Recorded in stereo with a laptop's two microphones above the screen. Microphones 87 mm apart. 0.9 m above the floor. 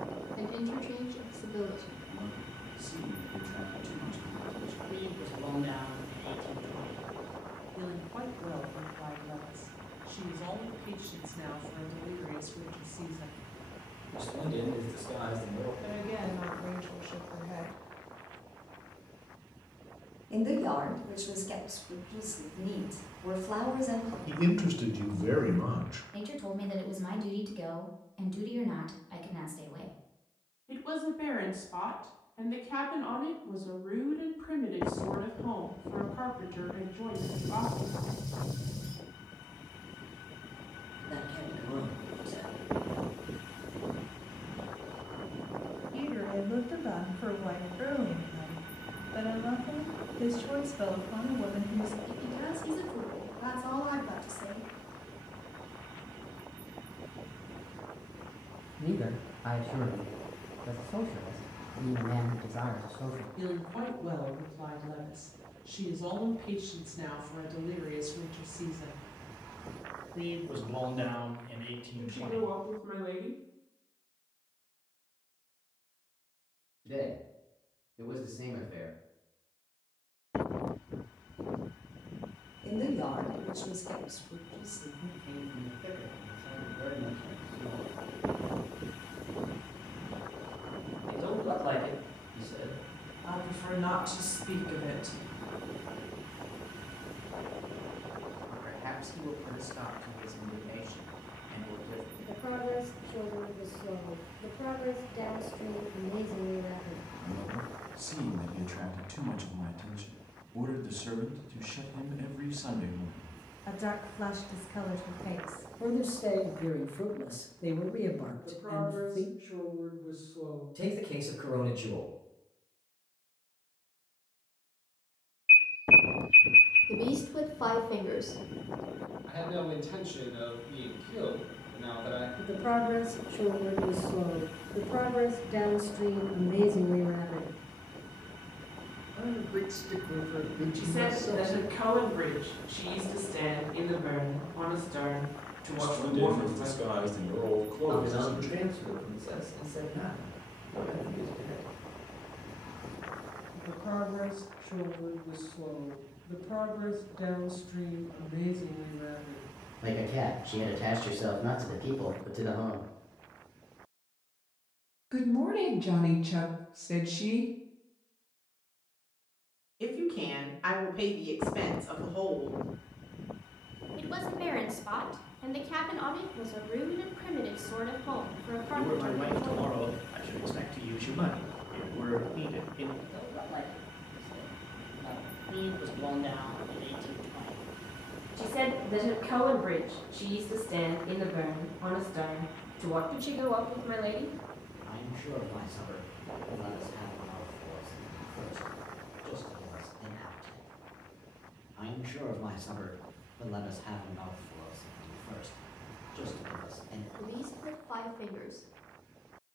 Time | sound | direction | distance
0.4 | a woman speaking | 35° left (ahead or behind) | 0.5 m
2.0 | a man speaking | 5° right (ahead or behind) | 1.2 m
4.9 | a man speaking | 30° right (ahead or behind) | 1.4 m
7.8 | a woman speaking | 25° right (ahead or behind) | 0.6 m
14.1 | a man speaking | 65° right (ahead or behind) | 1.6 m
15.8 | a woman speaking | 10° right (ahead or behind) | 0.9 m
20.3 | a woman speaking | 35° right (ahead or behind) | 1.5 m
24.3 | a man speaking | 40° right (ahead or behind) | 1.0 m
26.1 | a woman speaking | centre (ahead or behind) | 1.2 m
30.7 | a woman speaking | 30° left (ahead or behind) | 1.2 m
37.1 | a gunshot | 40° left (ahead or behind) | 0.9 m
41.1 | a man speaking | 10° left (ahead or behind) | 0.9 m
45.9 | a woman speaking | 5° right (ahead or behind) | 0.8 m
52.1 | a woman speaking | 55° left (ahead or behind) | 1.0 m
58.8 | a man speaking | 5° left (ahead or behind) | 0.6 m
63.4 | a woman speaking | 65° right (ahead or behind) | 1.8 m
70.2 | a man speaking | 20° right (ahead or behind) | 0.7 m
72.0 | a woman speaking | 40° right (ahead or behind) | 0.9 m
76.8 | a man speaking | 60° right (ahead or behind) | 1.2 m
82.6 | a woman speaking | 40° left (ahead or behind) | 0.8 m
85.2 | a man speaking | 55° right (ahead or behind) | 1.0 m
91.1 | a man speaking | 55° right (ahead or behind) | 1.8 m
93.3 | a woman speaking | 15° right (ahead or behind) | 2.0 m
98.5 | a man speaking | 35° right (ahead or behind) | 0.7 m
102.2 | a woman speaking | 45° left (ahead or behind) | 0.7 m
107.2 | a man speaking | 30° right (ahead or behind) | 1.1 m
113.7 | a woman speaking | 25° left (ahead or behind) | 0.7 m
115.8 | a man speaking | 25° left (ahead or behind) | 0.6 m
118.3 | a woman speaking | 50° right (ahead or behind) | 1.5 m
120.8 | a man speaking | 55° right (ahead or behind) | 1.5 m
125.5 | an alarm | 20° right (ahead or behind) | 1.8 m
126.9 | a woman speaking | 45° left (ahead or behind) | 0.6 m
129.3 | a man speaking | 80° right | 1.8 m
132.4 | a woman speaking | 30° left (ahead or behind) | 0.5 m
139.2 | a man speaking | 35° right (ahead or behind) | 0.9 m
140.7 | a woman speaking | 50° right (ahead or behind) | 1.5 m
145.7 | a man speaking | 45° right (ahead or behind) | 1.3 m
147.9 | a man speaking | 55° right (ahead or behind) | 1.8 m
153.6 | a woman speaking | 60° left (ahead or behind) | 0.7 m
159.8 | a man speaking | 35° right (ahead or behind) | 0.9 m
165.1 | a woman speaking | centre (ahead or behind) | 0.5 m
169.8 | a woman speaking | 10° right (ahead or behind) | 1.4 m
174.0 | a woman speaking | centre (ahead or behind) | 0.5 m
178.8 | a man speaking | 15° left (ahead or behind) | 0.7 m
183.0 | a man speaking | 45° left (ahead or behind) | 0.8 m
185.5 | a man speaking | 35° right (ahead or behind) | 1.3 m
188.4 | a woman speaking | 35° right (ahead or behind) | 0.6 m
193.1 | a woman speaking | 45° right (ahead or behind) | 0.7 m
194.8 | a man speaking | 15° left (ahead or behind) | 1.0 m
201.8 | a man speaking | 10° left (ahead or behind) | 0.7 m
207.2 | a woman speaking | 30° left (ahead or behind) | 0.6 m